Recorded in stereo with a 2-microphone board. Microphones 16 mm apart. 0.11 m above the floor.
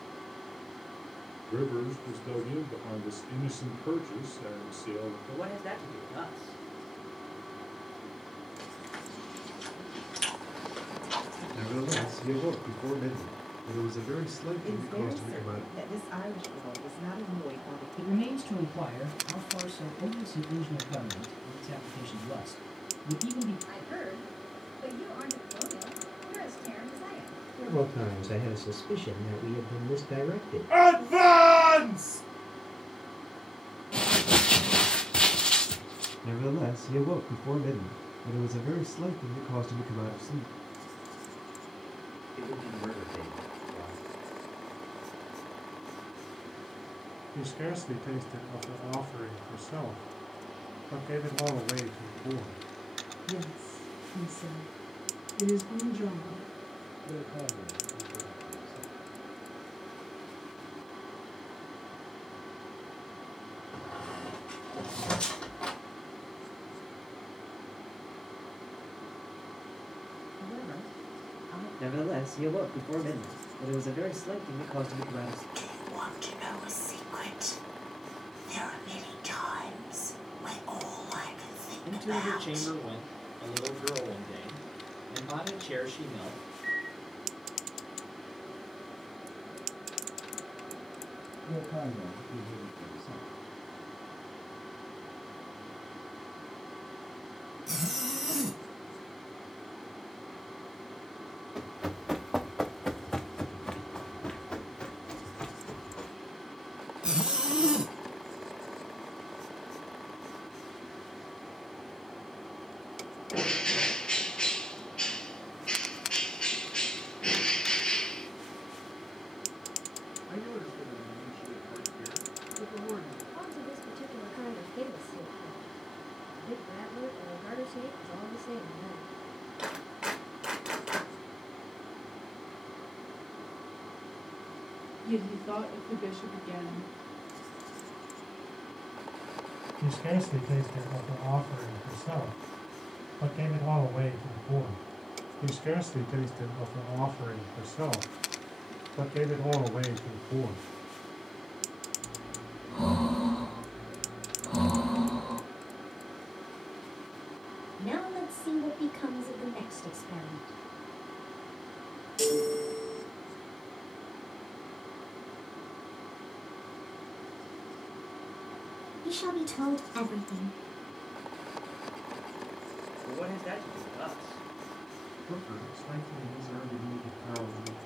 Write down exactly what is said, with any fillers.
Rivers was dug in behind this innocent purchase and sale. But what has that to do with us? Nevertheless, he awoke before midnight, but it was a very slight thing to cause to make about that this Irish girl was not annoyed by the... It remains to inquire how far so odious an original government with its application to us would even be... I've heard, but you aren't a colonial. You're as Terran as I am. Several times I had a suspicion that we had been misdirected. Advance! Nevertheless, he awoke before midnight, but it was a very slight thing that caused him to come out of sleep. It would be murder thing. He scarcely tasted of the offering herself, but gave it all away to the poor. Yes, he said. It is one job. Nevertheless, he awoke before midnight, but it was a very slight thing that caused him to come out of sleep. Want to know a secret? There are many times when all I can think Into about... Into her chamber went a little girl one day, and by a chair she knelt. Your conduct is really for yourself. Yet he thought of the bishop again. He scarcely tasted of the offering herself, but gave it all away to the poor. He scarcely tasted of the offering herself, but gave it all away to the poor. Now let's see what becomes of the next experiment. You shall be told everything. Well, what has that to do with us? Booker, strengthening his early needed power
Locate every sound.
1.5 s a man speaking: 5° left (ahead or behind), 2 m
5.3 s a man speaking: 5° left (ahead or behind), 2 m
8.6 s chewing: 25° left (ahead or behind), 1.9 m
11.6 s a man speaking: 10° left (ahead or behind), 1.4 m
14.6 s a woman speaking: 25° left (ahead or behind), 1.8 m
18.0 s a man speaking: 15° left (ahead or behind), 3 m
23.7 s a woman speaking: 35° right (ahead or behind), 1.9 m
27.6 s a man speaking: 15° right (ahead or behind), 1.7 m
30.7 s a shout: 45° right (ahead or behind), 2.5 m
33.9 s crumpling: 75° left (ahead or behind), 0.5 m
36.2 s a man speaking: 60° left (ahead or behind), 2.5 m
42.4 s a man speaking: 15° left (ahead or behind), 2.5 m
47.4 s a man speaking: centre (ahead or behind), 1.2 m
53.3 s a woman speaking: 10° left (ahead or behind), 1.2 m
57.0 s a man speaking: 40° left (ahead or behind), 2.5 m
63.7 s a squeak: 75° left (ahead or behind), 1.4 m
70.4 s a woman speaking: 20° right (ahead or behind), 1.2 m
71.8 s a man speaking: 25° right (ahead or behind), 1.6 m
75.5 s whispering: 15° right (ahead or behind), 1.3 m
81.8 s a man speaking: 20° right (ahead or behind), 1.8 m
86.6 s a microwave: 15° left (ahead or behind), 0.8 m
91.5 s a man speaking: 15° right (ahead or behind), 2 m
97.7 s a zipper: 10° right (ahead or behind), 2 m
101.5 s running footsteps: 20° right (ahead or behind), 1.1 m; by 106.1 s 85° left, 1.7 m
107.0 s a zipper: 75° right (ahead or behind), 1.0 m
113.3 s a bird: 60° left (ahead or behind), 0.5 m
120.3 s a man speaking: 15° right (ahead or behind), 1.7 m
123.3 s a woman speaking: 15° left (ahead or behind), 1.1 m
129.6 s a clap: 50° right (ahead or behind), 1.8 m
135.1 s a woman speaking: 20° left (ahead or behind), 2 m
139.8 s a man speaking: 55° right (ahead or behind), 2.5 m
145.4 s a man speaking: 35° right (ahead or behind), 1.8 m
152.0 s breathing: 30° left (ahead or behind), 1.5 m
157.8 s a woman speaking: 40° left (ahead or behind), 2.5 m
162.2 s a chime: 10° left (ahead or behind), 0.6 m
169.0 s a woman speaking: 10° right (ahead or behind), 1.4 m
173.1 s a man speaking: 10° right (ahead or behind), 1.7 m
175.3 s a man speaking: 25° left (ahead or behind), 2.5 m